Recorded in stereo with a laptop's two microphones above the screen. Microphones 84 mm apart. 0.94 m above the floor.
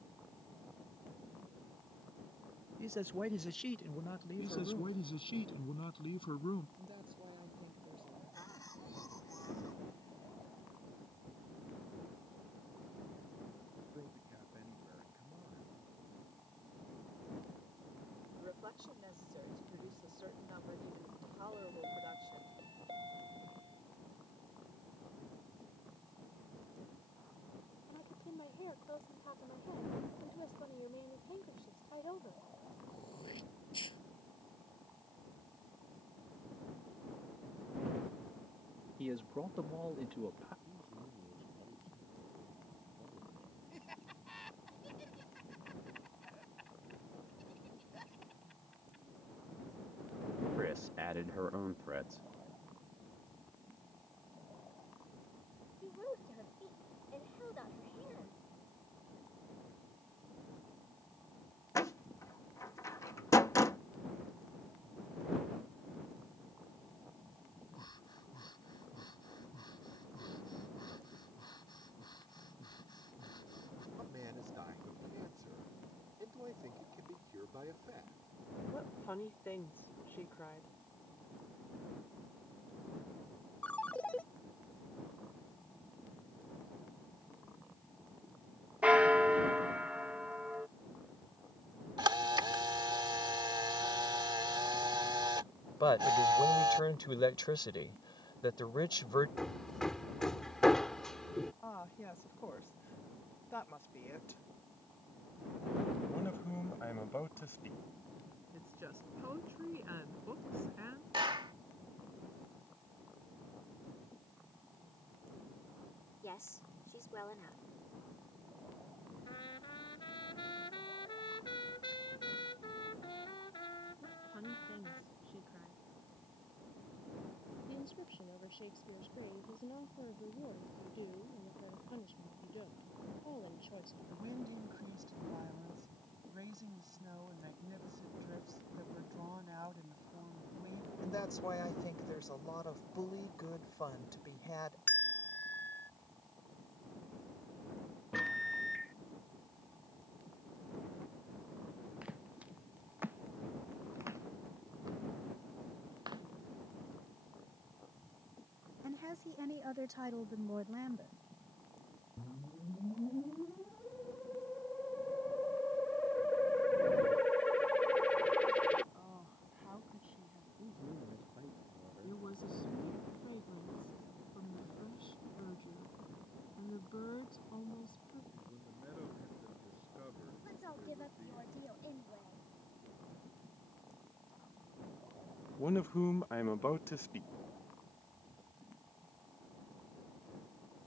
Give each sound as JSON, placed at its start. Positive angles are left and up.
{"t": 2.8, "sound": "a man speaking", "side_deg": -40}
{"t": 4.4, "sound": "a man speaking", "side_deg": 85}
{"t": 6.8, "sound": "a woman speaking", "side_deg": -75}
{"t": 8.3, "sound": "a cough", "side_deg": 45}
{"t": 13.9, "sound": "a man speaking", "side_deg": -35}
{"t": 18.4, "sound": "a woman speaking", "side_deg": -65}
{"t": 21.5, "sound": "a chime", "side_deg": -75}
{"t": 27.9, "sound": "a woman speaking", "side_deg": 85}
{"t": 32.9, "sound": "throat clearing", "side_deg": 80}
{"t": 39.0, "sound": "a man speaking", "side_deg": -10}
{"t": 40.6, "sound": "a man speaking", "side_deg": -90}
{"t": 43.7, "sound": "laughter", "side_deg": 5}
{"t": 50.6, "sound": "a man speaking", "side_deg": -35}
{"t": 55.8, "sound": "a woman speaking", "side_deg": 15}
{"t": 61.8, "sound": "a door slam", "side_deg": 35}
{"t": 67.8, "sound": "breathing", "side_deg": 60}
{"t": 74.0, "sound": "a man speaking", "side_deg": -45}
{"t": 78.7, "sound": "a woman speaking", "side_deg": 25}
{"t": 83.6, "sound": "a ringtone", "side_deg": 15}
{"t": 88.8, "sound": "a bell", "side_deg": -15}
{"t": 92.0, "sound": "a camera shutter", "side_deg": -60}
{"t": 95.8, "sound": "a man speaking", "side_deg": 60}
{"t": 99.4, "sound": "hammering", "side_deg": 5}
{"t": 101.6, "sound": "a woman speaking", "side_deg": 25}
{"t": 106.1, "sound": "a man speaking", "side_deg": 25}
{"t": 108.5, "sound": "a woman speaking", "side_deg": -30}
{"t": 111.1, "sound": "a clap", "side_deg": -70}
{"t": 116.2, "sound": "a woman speaking", "side_deg": 35}
{"t": 119.3, "sound": "a trumpet", "side_deg": 65}
{"t": 124.0, "sound": "a woman speaking", "side_deg": -10}
{"t": 127.7, "sound": "a woman speaking", "side_deg": 70}
{"t": 134.1, "sound": "a woman speaking", "side_deg": -45}
{"t": 141.0, "sound": "a woman speaking", "side_deg": 45}
{"t": 144.9, "sound": "a bell", "side_deg": 25}
{"t": 148.1, "sound": "a microwave", "side_deg": 0}
{"t": 152.0, "sound": "footsteps", "side_deg": -15}
{"t": 158.8, "sound": "a woman speaking", "side_deg": -40}
{"t": 162.2, "sound": "a whoosh", "side_deg": 15}
{"t": 168.9, "sound": "a woman speaking", "side_deg": -15}
{"t": 170.6, "sound": "a man speaking", "side_deg": -70}
{"t": 172.0, "sound": "a woman speaking", "side_deg": 70}
{"t": 178.3, "sound": "a man speaking", "side_deg": -20}
{"t": 180.4, "sound": "a woman speaking", "side_deg": 40}
{"t": 185.6, "sound": "a man speaking", "side_deg": 25}